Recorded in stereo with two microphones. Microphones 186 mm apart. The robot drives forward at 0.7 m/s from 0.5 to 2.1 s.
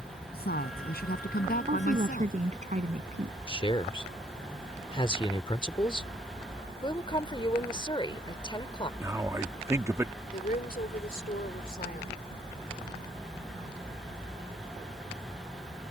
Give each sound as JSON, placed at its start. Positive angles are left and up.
{"t": 0.3, "sound": "a woman speaking", "side_deg": 65}
{"t": 1.6, "sound": "a woman speaking", "side_deg": -45}
{"t": 3.5, "sound": "a man speaking", "side_deg": 30}
{"t": 6.8, "sound": "a woman speaking", "side_deg": 30}
{"t": 9.0, "sound": "a man speaking", "side_deg": -15}
{"t": 10.3, "sound": "a woman speaking", "side_deg": 55}